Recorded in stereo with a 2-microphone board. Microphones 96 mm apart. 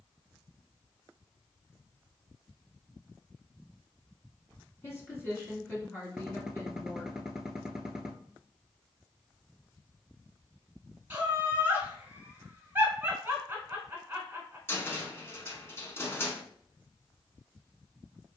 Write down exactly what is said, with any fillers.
His position could hardly have been more.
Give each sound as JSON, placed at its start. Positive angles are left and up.
{"t": 4.8, "sound": "a woman speaking", "side_deg": 30, "distance_m": 1.6}
{"t": 6.2, "sound": "a gunshot", "side_deg": -5, "distance_m": 0.5}
{"t": 11.1, "sound": "laughter", "side_deg": -20, "distance_m": 1.2}
{"t": 14.7, "sound": "a cupboard door", "side_deg": 25, "distance_m": 0.8}